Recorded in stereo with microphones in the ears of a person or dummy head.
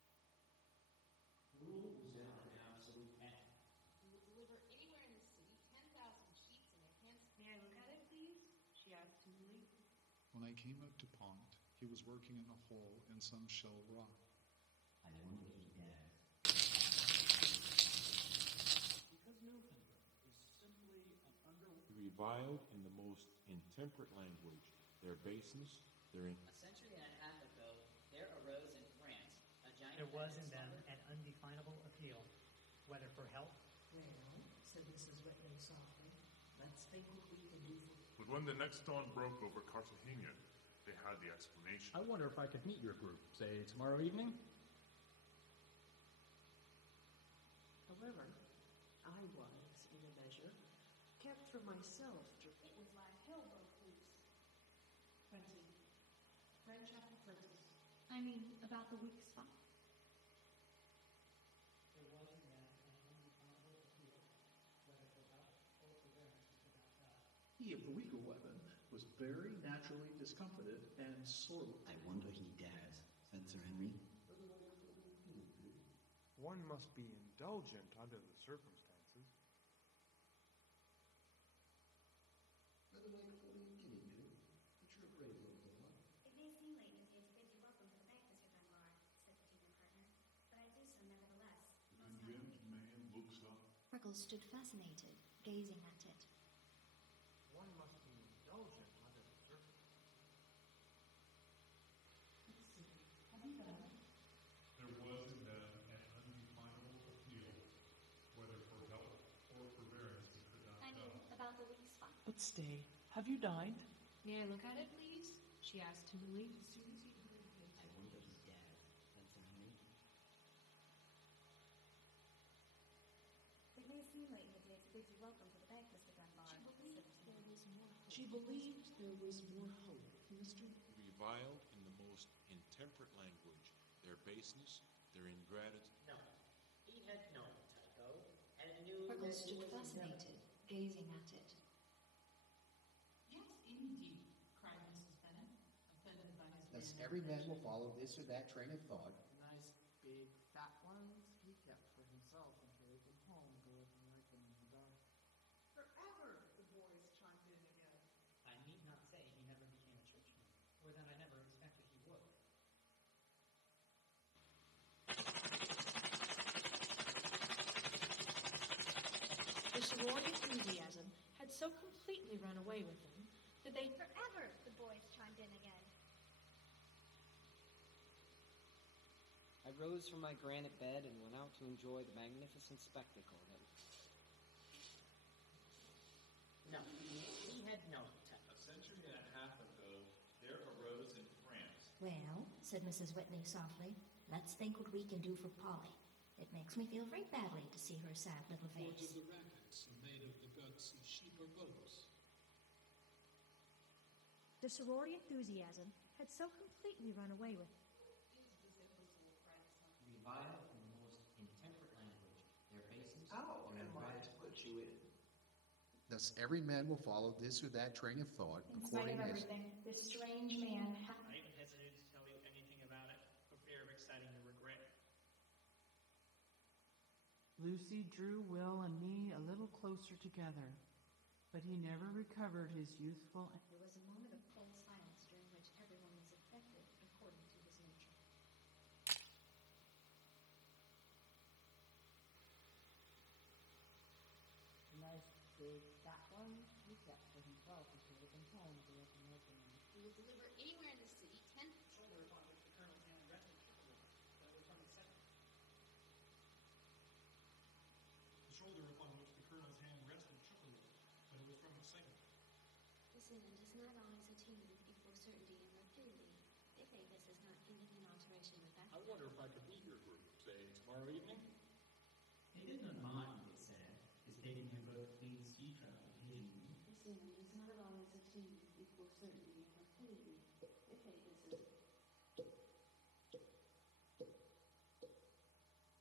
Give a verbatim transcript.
Rule was in our absolute hand. We will deliver anywhere in the city ten thousand sheets in their hands. May I look at it, please? She asked timidly. When I came up to Pont, he was working in a hole in some shell rock. I wonder if he's dead. Because Newfoundland is simply an under... Reviled in the most intemperate language their baseness, their... In- a century and a half ago, there arose in France a giant... There was in them an undefinable appeal, whether for help... Well, said Missus Whitney softly, let's think what we can do for... But when the next dawn broke over Cartagena, they had the explanation. I wonder if I could meet your group, say, tomorrow evening? However, I was, in a measure, kept for myself. To... It was like hell broke loose. Twenty. French after French. I mean, about the weak spot. There wasn't that an undefinable appeal, whether for help or for them without that. He of the weaker weapon was very naturally discomfited and sorely. I wonder he dares, said Sir Henry. One must be indulgent under the circumstances. Rather like what are you getting to? But you're a brave little one. It may seem late in the day to bid you welcome to the bank, Mister Dunbar, said the junior partner, but I do so nevertheless. The condemned man looks up. Freckles stood fascinated, gazing at it. One must be indulgent under the circumstances. Let's see. Have you done it? There was in them an undefinable appeal, whether for help or forbearance he could not I tell. Mean, about the weak spot. But stay, have you dined? May I look at it, please? She asked timidly. As soon as he heard it. I wonder if he's dead. That's Henry. It may seem late in the day to bid you welcome to the bank, Mister Dunbar. She believed there was more hope. She believed there was more hope, Mister Reviled in the most intemperate language their baseness, their ingratitude. No, he had known Tycho and knew Freckles stood fascinated, gazing at it. Yes, indeed, cried Missus Bennet, offended by his Thus every man will follow this or that train of thought. The nice big fat ones he kept for himself and carried them home, good and ripen in the dark. Forever, the boys chimed in again. I need not say he never became a churchman, or that I never expected he would. The sorority enthusiasm had so completely run away with them that they... Forever, the boys chimed in again. I rose from my granite bed and went out to enjoy the magnificent spectacle that... No, he had known Tycho. A century and a half ago, there arose in France... Well, said Missus Whitney softly, let's think what we can do for Polly. It makes me feel very badly to see her sad little face. What are the rabbits made of the guts of sheep or goats? The sorority enthusiasm had so completely run away with it. Reviled in the most intemperate language their baseness. How am I to put you in? Thus every man will follow this or that train of thought. In spite of everything, this strange man... Ha- I even hesitated to tell you anything about it, for fear of exciting your regret. Lucy drew Will and me a little closer together, but he never recovered his youthful... There was a moment of cold silence during which everyone was affected according to his nature. Nice big fat ones he kept for himself and carried them home to let them open them. We will deliver anywhere in the city ten shoulder upon which the Colonel's hand rested that was from the second. The shoulder upon which the Colonel's hand rested shook a little, but it was from the second. Listen, it is not always attained with equal certainty and rapidity. If Avis has not given an alteration with that. I wonder if I could meet your group, say, tomorrow evening? They didn't mind, they said, his taking him both things he traveled hidden. Listen, it is not always attained with equal certainty and rapidity. If Avis is...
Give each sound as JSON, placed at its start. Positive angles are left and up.
{"t": 1.5, "sound": "a man speaking", "side_deg": 40, "distance_m": 6.0}
{"t": 4.0, "sound": "a woman speaking", "side_deg": 20, "distance_m": 5.5}
{"t": 7.4, "sound": "a woman speaking", "side_deg": -10, "distance_m": 5.0}
{"t": 10.3, "sound": "a man speaking", "side_deg": -55, "distance_m": 0.9}
{"t": 15.0, "sound": "a man speaking", "side_deg": -40, "distance_m": 8.0}
{"t": 16.4, "sound": "crumpling", "side_deg": -55, "distance_m": 0.8}
{"t": 19.1, "sound": "a man speaking", "side_deg": -50, "distance_m": 4.5}
{"t": 21.9, "sound": "a man speaking", "side_deg": -30, "distance_m": 0.5}
{"t": 26.5, "sound": "a man speaking", "side_deg": -30, "distance_m": 6.5}
{"t": 30.0, "sound": "a man speaking", "side_deg": -10, "distance_m": 1.6}
{"t": 33.9, "sound": "a woman speaking", "side_deg": 75, "distance_m": 7.0}
{"t": 38.2, "sound": "a man speaking", "side_deg": 70, "distance_m": 1.1}
{"t": 41.9, "sound": "a man speaking", "side_deg": 80, "distance_m": 0.6}
{"t": 47.9, "sound": "a woman speaking", "side_deg": 70, "distance_m": 1.8}
{"t": 52.6, "sound": "a woman speaking", "side_deg": 15, "distance_m": 8.0}
{"t": 55.3, "sound": "a woman speaking", "side_deg": -30, "distance_m": 8.0}
{"t": 58.1, "sound": "a woman speaking", "side_deg": -50, "distance_m": 1.8}
{"t": 61.9, "sound": "a man speaking", "side_deg": 5, "distance_m": 8.0}
{"t": 67.6, "sound": "a man speaking", "side_deg": -80, "distance_m": 2.0}
{"t": 71.8, "sound": "a man speaking", "side_deg": -80, "distance_m": 3.0}
{"t": 74.3, "sound": "a man speaking", "side_deg": 10, "distance_m": 5.0}
{"t": 76.4, "sound": "a man speaking", "side_deg": 15, "distance_m": 0.9}
{"t": 82.9, "sound": "a man speaking", "side_deg": 50, "distance_m": 8.0}
{"t": 86.2, "sound": "a woman speaking", "side_deg": 80, "distance_m": 5.5}
{"t": 91.9, "sound": "a man speaking", "side_deg": -5, "distance_m": 9.0}
{"t": 93.9, "sound": "a woman speaking", "side_deg": -60, "distance_m": 1.1}
{"t": 97.5, "sound": "a man speaking", "side_deg": -65, "distance_m": 3.5}
{"t": 102.5, "sound": "a woman speaking", "side_deg": -10, "distance_m": 9.0}
{"t": 104.8, "sound": "a man speaking", "side_deg": -40, "distance_m": 7.5}
{"t": 110.8, "sound": "a woman speaking", "side_deg": -40, "distance_m": 3.0}
{"t": 112.3, "sound": "a woman speaking", "side_deg": -30, "distance_m": 0.7}
{"t": 114.2, "sound": "a woman speaking", "side_deg": 75, "distance_m": 1.6}
{"t": 116.5, "sound": "a woman speaking", "side_deg": 45, "distance_m": 7.5}
{"t": 117.8, "sound": "a man speaking", "side_deg": 35, "distance_m": 3.0}
{"t": 123.8, "sound": "a woman speaking", "side_deg": 20, "distance_m": 2.0}
{"t": 126.5, "sound": "a woman speaking", "side_deg": 85, "distance_m": 1.5}
{"t": 128.1, "sound": "a woman speaking", "side_deg": -70, "distance_m": 2.5}
{"t": 130.9, "sound": "a man speaking", "side_deg": -60, "distance_m": 0.8}
{"t": 136.0, "sound": "a man speaking", "side_deg": -70, "distance_m": 4.0}
{"t": 139.1, "sound": "a woman speaking", "side_deg": -45, "distance_m": 3.0}
{"t": 143.3, "sound": "a woman speaking", "side_deg": 80, "distance_m": 10.0}
{"t": 146.7, "sound": "a man speaking", "side_deg": -40, "distance_m": 2.0}
{"t": 149.3, "sound": "a woman speaking", "side_deg": 80, "distance_m": 1.7}
{"t": 155.8, "sound": "a woman speaking", "side_deg": 70, "distance_m": 5.0}
{"t": 158.4, "sound": "a man speaking", "side_deg": 40, "distance_m": 5.0}
{"t": 165.1, "sound": "typing on a keyboard", "side_deg": 5, "distance_m": 1.2}
{"t": 169.7, "sound": "a woman speaking", "side_deg": -5, "distance_m": 1.6}
{"t": 174.0, "sound": "a woman speaking", "side_deg": -50, "distance_m": 1.4}
{"t": 179.6, "sound": "a man speaking", "side_deg": 25, "distance_m": 0.6}
{"t": 183.8, "sound": "a zipper", "side_deg": -30, "distance_m": 4.5}
{"t": 186.7, "sound": "a man speaking", "side_deg": 55, "distance_m": 1.5}
{"t": 188.5, "sound": "a man speaking", "side_deg": 10, "distance_m": 9.0}
{"t": 192.0, "sound": "a woman speaking", "side_deg": -50, "distance_m": 1.4}
{"t": 198.6, "sound": "a man speaking", "side_deg": -70, "distance_m": 3.5}
{"t": 204.6, "sound": "a woman speaking", "side_deg": 65, "distance_m": 0.5}
{"t": 207.9, "sound": "a woman speaking", "side_deg": 45, "distance_m": 7.5}
{"t": 210.0, "sound": "a man speaking", "side_deg": -25, "distance_m": 5.5}
{"t": 213.3, "sound": "a woman speaking", "side_deg": 10, "distance_m": 4.0}
{"t": 216.1, "sound": "a man speaking", "side_deg": -80, "distance_m": 0.7}
{"t": 218.7, "sound": "a woman speaking", "side_deg": -10, "distance_m": 7.0}
{"t": 221.2, "sound": "a man speaking", "side_deg": -85, "distance_m": 3.5}
{"t": 227.6, "sound": "a woman speaking", "side_deg": -65, "distance_m": 0.6}
{"t": 233.7, "sound": "a woman speaking", "side_deg": 65, "distance_m": 3.5}
{"t": 239.1, "sound": "a camera shutter", "side_deg": -15, "distance_m": 0.6}
{"t": 244.9, "sound": "a woman speaking", "side_deg": 20, "distance_m": 1.1}
{"t": 249.9, "sound": "a woman speaking", "side_deg": 30, "distance_m": 1.6}
{"t": 251.8, "sound": "a man speaking", "side_deg": 40, "distance_m": 6.0}
{"t": 258.5, "sound": "a man speaking", "side_deg": 75, "distance_m": 3.5}
{"t": 263.1, "sound": "a woman speaking", "side_deg": -85, "distance_m": 3.0}
{"t": 268.9, "sound": "a man speaking", "side_deg": -70, "distance_m": 3.5}
{"t": 272.5, "sound": "a man speaking", "side_deg": 85, "distance_m": 7.5}
{"t": 276.9, "sound": "a woman speaking", "side_deg": 0, "distance_m": 4.0}
{"t": 280.6, "sound": "a pop", "side_deg": -35, "distance_m": 1.9}